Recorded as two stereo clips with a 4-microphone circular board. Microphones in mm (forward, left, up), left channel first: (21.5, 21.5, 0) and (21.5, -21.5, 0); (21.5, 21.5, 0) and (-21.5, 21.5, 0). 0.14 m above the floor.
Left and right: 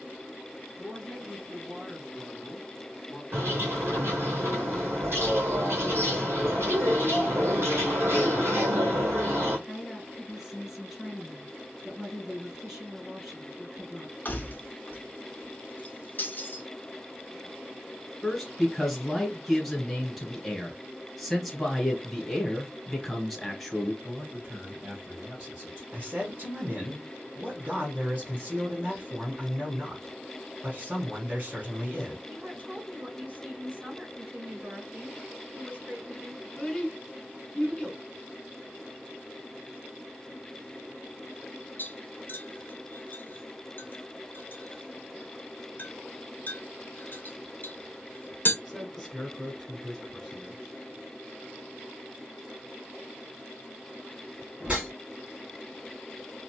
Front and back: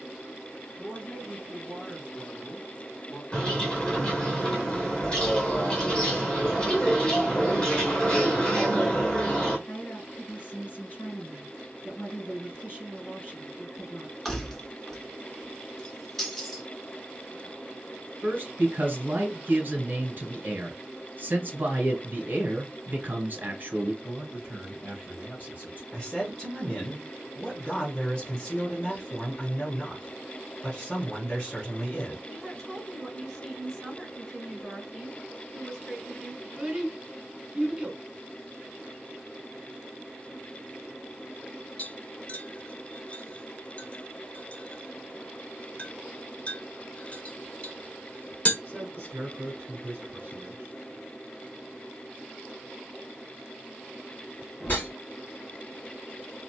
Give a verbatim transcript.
First, because light gives a name to the air, since by it the air becomes actually... The light returned after the absence of... I said to my men, what god there is concealed in that form I know not, but someone there certainly is. You weren't told me what you see in summer, continued Dorothy, who was great with you. Lady, you will. Said the Scarecrow to his personage.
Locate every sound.
0.8 s a man speaking: 20° right, 1.2 m
3.3 s a bird: 60° right, 1.6 m
9.7 s a woman speaking: 15° right, 2 m
14.2 s keys jangling: 80° left, 1.0 m
18.2 s a man speaking: 175° left, 1.5 m
24.0 s a man speaking: 30° right, 2.5 m
25.9 s a man speaking: 55° right, 2 m
32.3 s a woman speaking: 70° right, 1.8 m
36.4 s a child speaking: 125° left, 1.1 m
41.8 s tapping: 55° left, 0.9 m
48.6 s a man speaking: 175° left, 1.4 m
54.6 s a whoosh: 25° right, 3 m